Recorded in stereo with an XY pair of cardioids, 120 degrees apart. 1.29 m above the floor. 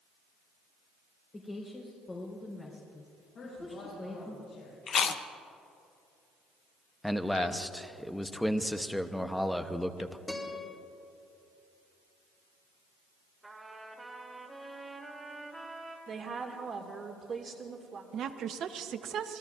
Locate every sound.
1.3 s a woman speaking: 30° left, 3.5 m
3.4 s a man speaking: 60° left, 5.5 m
4.9 s chewing: 45° left, 0.8 m
7.0 s a man speaking: 5° left, 0.8 m
10.3 s a guitar: 20° left, 3 m
13.4 s a trumpet: 15° right, 2.5 m
16.1 s a woman speaking: 40° right, 2 m
18.1 s a woman speaking: 55° right, 0.8 m